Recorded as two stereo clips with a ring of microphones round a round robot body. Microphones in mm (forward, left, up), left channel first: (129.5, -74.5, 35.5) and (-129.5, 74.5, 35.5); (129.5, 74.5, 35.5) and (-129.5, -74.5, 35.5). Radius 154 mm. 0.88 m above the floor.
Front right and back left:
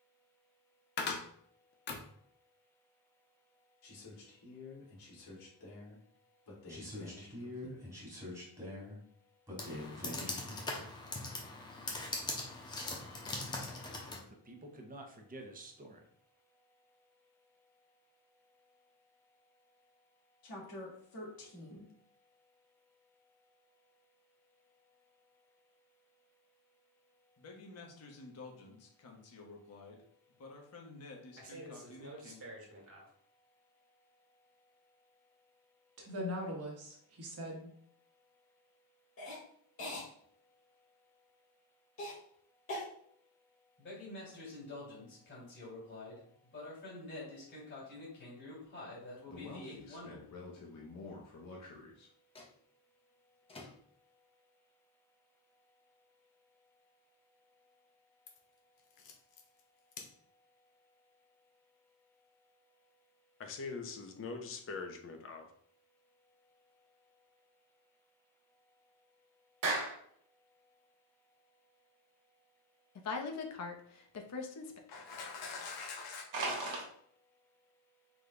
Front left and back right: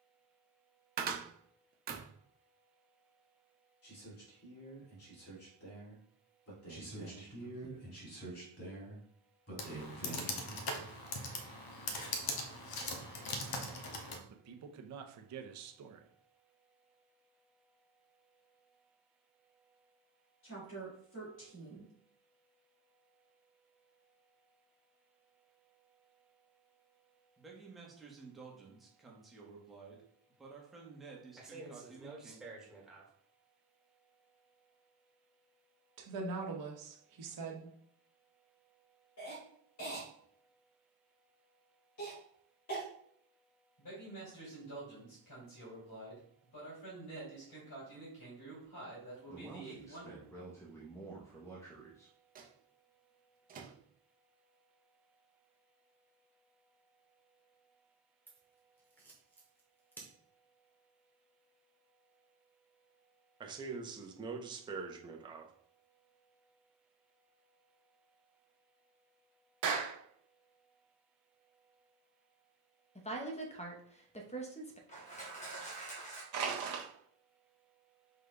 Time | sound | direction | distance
1.0 | a cupboard door | 90° right | 0.6 m
3.8 | a man speaking | 10° right | 2.5 m
6.7 | a man speaking | 70° left | 2.5 m
9.6 | typing on a keyboard | 45° left | 0.6 m
14.3 | a man speaking | 155° right | 0.7 m
20.4 | a woman speaking | 20° right | 2 m
27.4 | a man speaking | 60° right | 1.1 m
31.4 | a man speaking | 120° left | 1.5 m
36.0 | a woman speaking | 170° right | 1.1 m
39.2 | a cough | 5° left | 1.5 m
43.8 | a man speaking | 15° left | 2.5 m
49.3 | a man speaking | 50° right | 0.8 m
52.4 | a microwave | 95° right | 0.8 m
58.3 | scissors | 55° right | 0.8 m
63.4 | a man speaking | 75° right | 0.7 m
69.6 | a clap | straight behind | 1.4 m
73.0 | a woman speaking | 35° right | 0.8 m
74.9 | crushing | 40° right | 1.1 m
76.3 | crushing | 170° left | 1.1 m